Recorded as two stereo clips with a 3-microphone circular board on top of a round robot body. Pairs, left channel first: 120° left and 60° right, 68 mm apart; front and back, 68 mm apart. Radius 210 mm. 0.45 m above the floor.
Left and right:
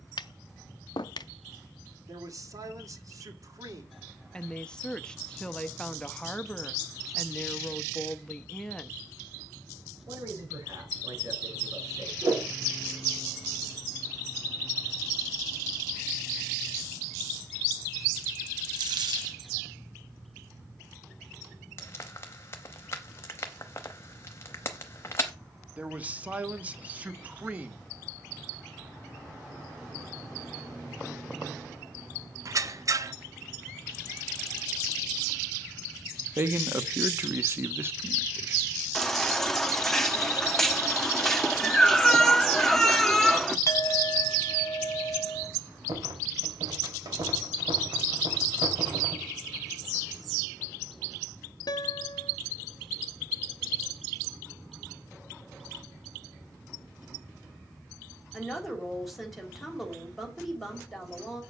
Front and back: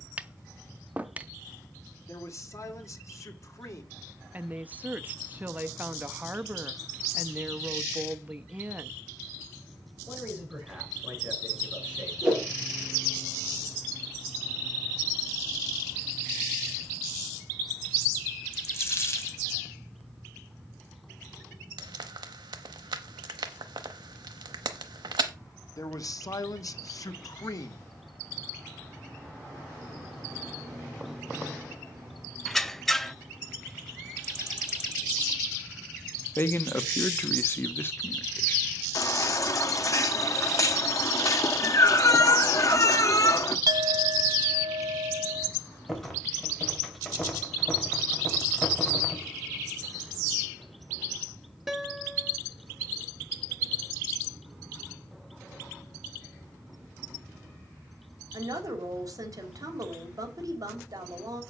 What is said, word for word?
There was silence supreme. And they searched till they found a harbor, and there rowed boldly in. One reason, perhaps, why Jeff didn't give up faith. There was silence supreme. Fagin appeared to receive this communication. Another roll sent him tumbling bumpity-bump down the long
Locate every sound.
0.2 s tapping: 110° left, 0.5 m
2.1 s a man speaking: 35° right, 2.5 m
4.3 s a woman speaking: 175° left, 1.0 m
10.1 s a man speaking: 105° right, 7 m
12.2 s a whoosh: 100° right, 6 m
18.7 s a dropped coin: 50° right, 1.4 m
21.8 s frying: 175° left, 0.6 m
25.8 s a man speaking: 5° left, 1.4 m
32.5 s a squeak: 85° right, 0.8 m
36.4 s a man speaking: 30° right, 1.1 m
39.0 s a baby crying: 35° left, 1.1 m
43.7 s a clink: 170° left, 1.6 m
45.9 s a rattle: 85° right, 2.5 m
51.7 s a guitar: 95° left, 0.5 m
58.3 s a woman speaking: 150° right, 3 m